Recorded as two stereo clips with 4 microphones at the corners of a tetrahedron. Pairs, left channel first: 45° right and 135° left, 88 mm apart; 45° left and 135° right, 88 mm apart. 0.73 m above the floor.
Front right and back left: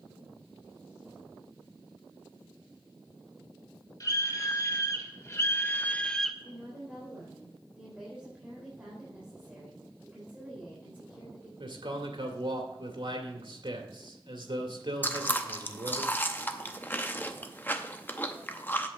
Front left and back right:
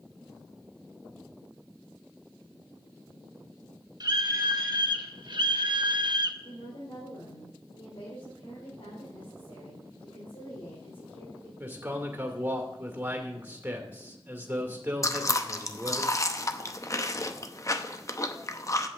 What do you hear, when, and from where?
4.0 s a scream: 95° right, 2.0 m; by 6.3 s 135° right, 0.6 m
6.4 s a woman speaking: 60° left, 3 m
11.6 s a man speaking: 155° left, 2 m
15.0 s chewing: 10° left, 0.7 m